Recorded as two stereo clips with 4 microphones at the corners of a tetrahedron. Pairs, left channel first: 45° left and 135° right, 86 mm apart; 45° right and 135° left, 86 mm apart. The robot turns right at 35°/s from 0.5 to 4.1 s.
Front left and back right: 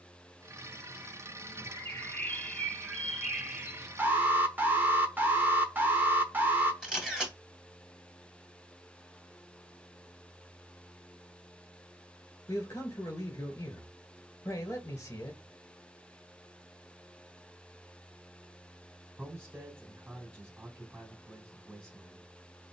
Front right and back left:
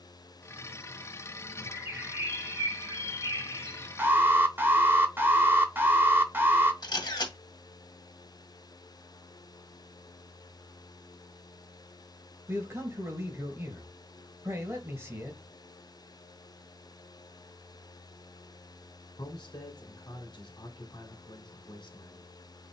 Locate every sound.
1.7 s a bird: 90° left, 1.1 m; by 3.9 s 165° left, 1.1 m
4.0 s an alarm: 170° left, 0.8 m; by 6.7 s 175° left, 0.8 m
6.8 s a camera shutter: 50° right, 1.7 m
12.5 s a man speaking: 85° left, 2 m
19.2 s a man speaking: 75° right, 2 m